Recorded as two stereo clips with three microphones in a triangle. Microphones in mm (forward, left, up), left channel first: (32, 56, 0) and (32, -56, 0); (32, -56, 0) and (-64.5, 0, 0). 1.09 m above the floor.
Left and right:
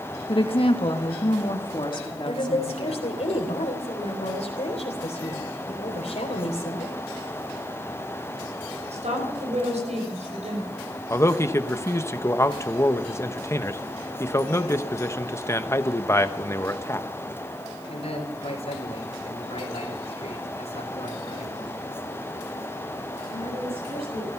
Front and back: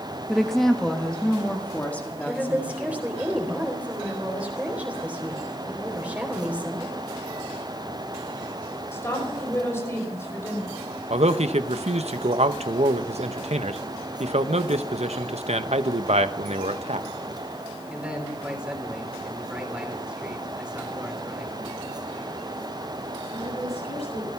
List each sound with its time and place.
0.3 s a woman speaking: 60° left, 1.4 m; by 3.1 s 45° left, 3.5 m
2.3 s a woman speaking: 75° left, 4 m
8.9 s a woman speaking: 95° right, 6 m
11.1 s a man speaking: 155° left, 0.9 m
17.9 s a man speaking: 70° left, 4.5 m
23.3 s a woman speaking: 60° right, 10 m